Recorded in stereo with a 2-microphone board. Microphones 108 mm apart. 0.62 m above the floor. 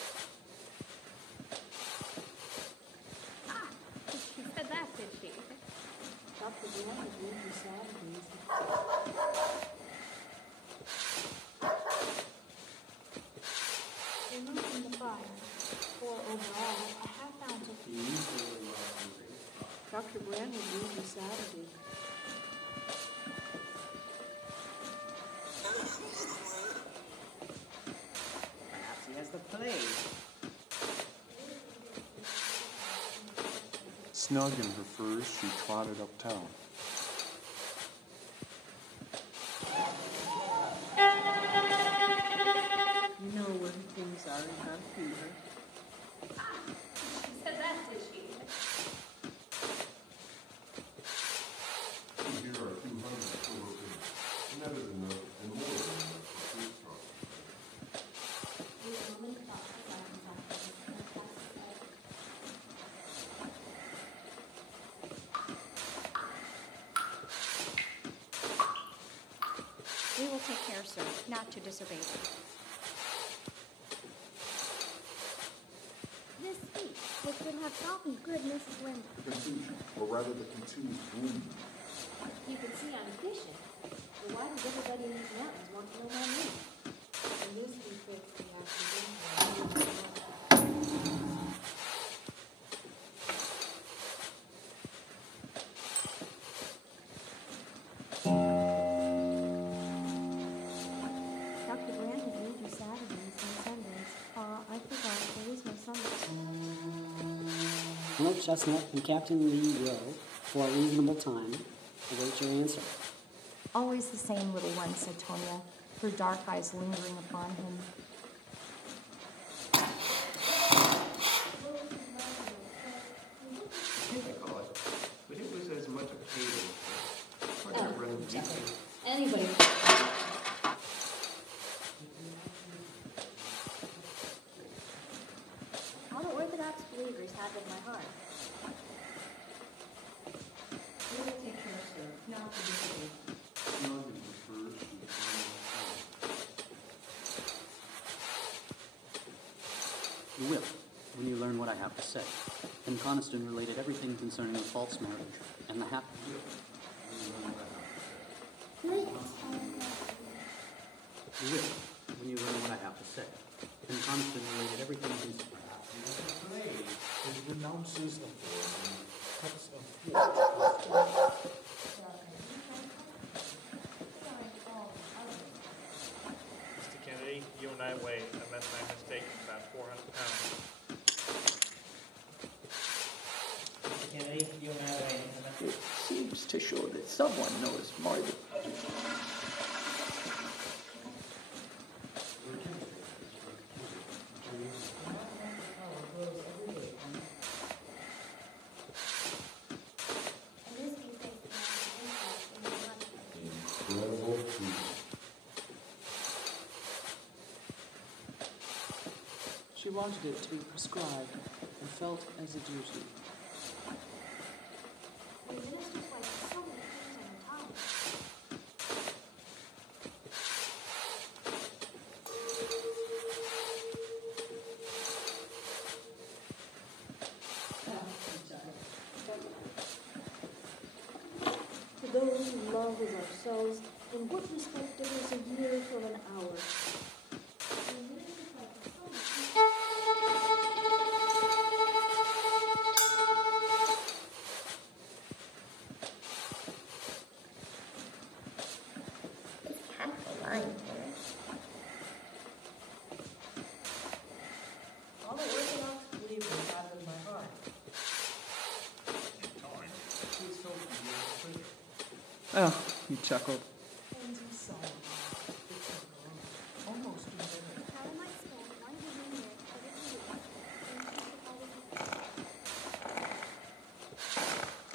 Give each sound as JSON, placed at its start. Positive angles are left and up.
{"t": 3.5, "sound": "a woman speaking", "side_deg": 10, "distance_m": 0.6}
{"t": 6.4, "sound": "a woman speaking", "side_deg": -55, "distance_m": 1.8}
{"t": 8.5, "sound": "a dog barking", "side_deg": -55, "distance_m": 2.0}
{"t": 14.3, "sound": "a woman speaking", "side_deg": 15, "distance_m": 2.0}
{"t": 17.9, "sound": "a man speaking", "side_deg": -80, "distance_m": 8.0}
{"t": 19.9, "sound": "a woman speaking", "side_deg": 5, "distance_m": 1.4}
{"t": 21.8, "sound": "a trumpet", "side_deg": -55, "distance_m": 2.5}
{"t": 25.6, "sound": "a cough", "side_deg": -70, "distance_m": 1.8}
{"t": 28.7, "sound": "a man speaking", "side_deg": 25, "distance_m": 1.2}
{"t": 31.3, "sound": "a woman speaking", "side_deg": -45, "distance_m": 9.0}
{"t": 34.1, "sound": "a man speaking", "side_deg": -35, "distance_m": 0.7}
{"t": 39.6, "sound": "a bird", "side_deg": -70, "distance_m": 1.4}
{"t": 41.0, "sound": "a violin", "side_deg": 15, "distance_m": 0.6}
{"t": 43.2, "sound": "a woman speaking", "side_deg": 30, "distance_m": 1.2}
{"t": 46.4, "sound": "a woman speaking", "side_deg": -40, "distance_m": 4.0}
{"t": 52.2, "sound": "a man speaking", "side_deg": -40, "distance_m": 3.5}
{"t": 58.8, "sound": "a woman speaking", "side_deg": -60, "distance_m": 5.0}
{"t": 65.3, "sound": "dripping", "side_deg": -45, "distance_m": 5.0}
{"t": 70.2, "sound": "a woman speaking", "side_deg": 0, "distance_m": 0.7}
{"t": 76.4, "sound": "a woman speaking", "side_deg": 25, "distance_m": 0.6}
{"t": 79.2, "sound": "a man speaking", "side_deg": 35, "distance_m": 1.6}
{"t": 82.5, "sound": "a woman speaking", "side_deg": -55, "distance_m": 1.6}
{"t": 87.4, "sound": "a woman speaking", "side_deg": -55, "distance_m": 2.5}
{"t": 89.4, "sound": "a door slam", "side_deg": -40, "distance_m": 0.8}
{"t": 93.3, "sound": "a cupboard door", "side_deg": 20, "distance_m": 2.5}
{"t": 96.0, "sound": "a bicycle bell", "side_deg": 40, "distance_m": 5.0}
{"t": 98.2, "sound": "a piano", "side_deg": -5, "distance_m": 4.5}
{"t": 101.7, "sound": "a woman speaking", "side_deg": 25, "distance_m": 1.0}
{"t": 106.2, "sound": "singing", "side_deg": -45, "distance_m": 4.5}
{"t": 108.2, "sound": "a man speaking", "side_deg": -50, "distance_m": 1.0}
{"t": 113.7, "sound": "a woman speaking", "side_deg": 25, "distance_m": 0.7}
{"t": 119.7, "sound": "a drill", "side_deg": -65, "distance_m": 3.0}
{"t": 121.5, "sound": "a woman speaking", "side_deg": -75, "distance_m": 5.5}
{"t": 124.0, "sound": "a man speaking", "side_deg": 5, "distance_m": 5.0}
{"t": 127.7, "sound": "a woman speaking", "side_deg": -65, "distance_m": 2.5}
{"t": 129.6, "sound": "crushing", "side_deg": 10, "distance_m": 0.5}
{"t": 132.0, "sound": "a man speaking", "side_deg": -65, "distance_m": 4.5}
{"t": 136.1, "sound": "a woman speaking", "side_deg": -30, "distance_m": 1.8}
{"t": 141.1, "sound": "a woman speaking", "side_deg": -65, "distance_m": 8.0}
{"t": 143.6, "sound": "a man speaking", "side_deg": 10, "distance_m": 7.5}
{"t": 150.4, "sound": "a man speaking", "side_deg": -45, "distance_m": 0.9}
{"t": 156.1, "sound": "a man speaking", "side_deg": -45, "distance_m": 7.0}
{"t": 158.8, "sound": "a child speaking", "side_deg": -35, "distance_m": 1.6}
{"t": 161.4, "sound": "a man speaking", "side_deg": -20, "distance_m": 1.5}
{"t": 165.5, "sound": "a man speaking", "side_deg": 35, "distance_m": 5.0}
{"t": 167.2, "sound": "a man speaking", "side_deg": -60, "distance_m": 2.5}
{"t": 170.1, "sound": "a dog barking", "side_deg": -40, "distance_m": 1.0}
{"t": 172.0, "sound": "a woman speaking", "side_deg": -65, "distance_m": 4.5}
{"t": 176.8, "sound": "a man speaking", "side_deg": 0, "distance_m": 2.5}
{"t": 181.1, "sound": "crushing", "side_deg": -60, "distance_m": 1.2}
{"t": 183.9, "sound": "a man speaking", "side_deg": -80, "distance_m": 10.0}
{"t": 185.6, "sound": "a man speaking", "side_deg": 35, "distance_m": 1.1}
{"t": 188.4, "sound": "a toilet flushing", "side_deg": -5, "distance_m": 1.4}
{"t": 192.4, "sound": "a man speaking", "side_deg": -85, "distance_m": 8.0}
{"t": 195.0, "sound": "a woman speaking", "side_deg": -50, "distance_m": 2.5}
{"t": 200.7, "sound": "a woman speaking", "side_deg": 30, "distance_m": 3.5}
{"t": 203.3, "sound": "a man speaking", "side_deg": -50, "distance_m": 6.0}
{"t": 209.8, "sound": "a woman speaking", "side_deg": -50, "distance_m": 1.2}
{"t": 215.4, "sound": "a woman speaking", "side_deg": 50, "distance_m": 2.5}
{"t": 222.3, "sound": "a clink", "side_deg": 50, "distance_m": 2.5}
{"t": 227.8, "sound": "a woman speaking", "side_deg": -50, "distance_m": 7.0}
{"t": 229.3, "sound": "a drawer", "side_deg": 60, "distance_m": 0.8}
{"t": 232.0, "sound": "a woman speaking", "side_deg": 45, "distance_m": 1.5}
{"t": 237.9, "sound": "a woman speaking", "side_deg": -60, "distance_m": 5.5}
{"t": 239.6, "sound": "a violin", "side_deg": 40, "distance_m": 1.2}
{"t": 243.0, "sound": "a bell", "side_deg": -40, "distance_m": 2.5}
{"t": 249.7, "sound": "a woman speaking", "side_deg": -15, "distance_m": 2.5}
{"t": 255.2, "sound": "a woman speaking", "side_deg": 20, "distance_m": 3.5}
{"t": 259.4, "sound": "a man speaking", "side_deg": 5, "distance_m": 3.5}
{"t": 262.5, "sound": "a woman speaking", "side_deg": -20, "distance_m": 0.6}
{"t": 264.1, "sound": "a woman speaking", "side_deg": -60, "distance_m": 3.0}
{"t": 267.9, "sound": "a woman speaking", "side_deg": -25, "distance_m": 1.7}
{"t": 270.9, "sound": "a crack", "side_deg": 20, "distance_m": 2.5}